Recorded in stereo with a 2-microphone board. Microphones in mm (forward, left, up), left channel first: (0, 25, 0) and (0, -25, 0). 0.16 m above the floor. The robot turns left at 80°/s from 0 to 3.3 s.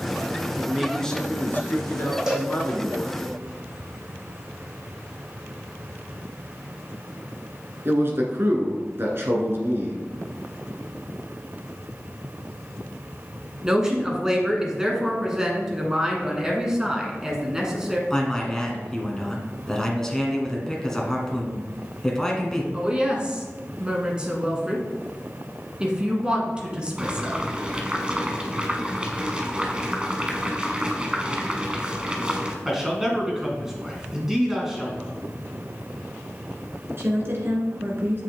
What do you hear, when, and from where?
0.6 s a man speaking: 155° right, 1.6 m; by 3.3 s 10° right, 1.6 m
2.3 s a cowbell: 10° right (ahead or behind), 1.7 m; by 2.5 s 35° right (ahead or behind), 1.7 m
7.8 s a man speaking: 50° right (ahead or behind), 1.7 m
13.6 s a man speaking: 10° right (ahead or behind), 1.6 m
18.1 s a man speaking: 10° left (ahead or behind), 1.6 m
22.7 s a woman speaking: 20° right (ahead or behind), 1.6 m
27.0 s boiling: 20° right (ahead or behind), 0.9 m
32.6 s a man speaking: 10° right (ahead or behind), 1.8 m
37.0 s a woman speaking: 50° right (ahead or behind), 2 m